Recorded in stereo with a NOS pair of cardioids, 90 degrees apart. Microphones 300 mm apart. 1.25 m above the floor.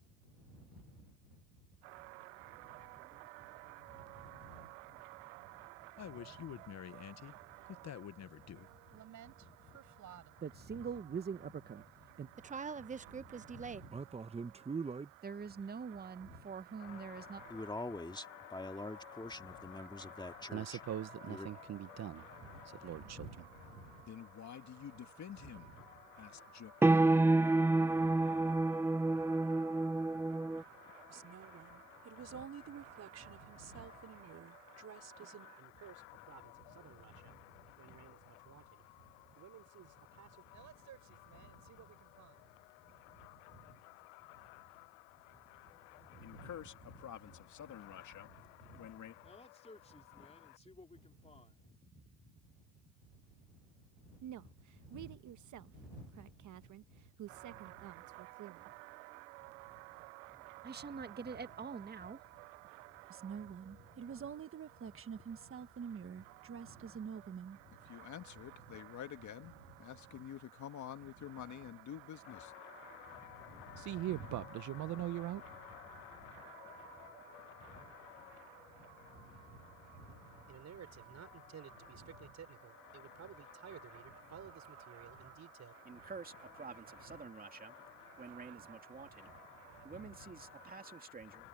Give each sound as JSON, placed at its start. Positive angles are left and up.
{"t": 6.0, "sound": "a man speaking", "azimuth_deg": 60}
{"t": 8.9, "sound": "a woman speaking", "azimuth_deg": -70}
{"t": 10.4, "sound": "a man speaking", "azimuth_deg": -30}
{"t": 12.4, "sound": "a woman speaking", "azimuth_deg": -25}
{"t": 13.9, "sound": "a man speaking", "azimuth_deg": -20}
{"t": 15.2, "sound": "a woman speaking", "azimuth_deg": -30}
{"t": 17.5, "sound": "a man speaking", "azimuth_deg": 15}
{"t": 20.5, "sound": "a man speaking", "azimuth_deg": -60}
{"t": 24.1, "sound": "a man speaking", "azimuth_deg": 60}
{"t": 26.8, "sound": "a piano", "azimuth_deg": -5}
{"t": 31.1, "sound": "a woman speaking", "azimuth_deg": -55}
{"t": 35.6, "sound": "a man speaking", "azimuth_deg": -65}
{"t": 40.5, "sound": "a man speaking", "azimuth_deg": -70}
{"t": 46.2, "sound": "a man speaking", "azimuth_deg": 70}
{"t": 49.2, "sound": "a man speaking", "azimuth_deg": 20}
{"t": 54.2, "sound": "a woman speaking", "azimuth_deg": -70}
{"t": 60.6, "sound": "a woman speaking", "azimuth_deg": -30}
{"t": 63.1, "sound": "a woman speaking", "azimuth_deg": -45}
{"t": 67.7, "sound": "a man speaking", "azimuth_deg": 65}
{"t": 73.8, "sound": "a woman speaking", "azimuth_deg": -70}
{"t": 80.5, "sound": "a man speaking", "azimuth_deg": -55}
{"t": 85.8, "sound": "a man speaking", "azimuth_deg": -30}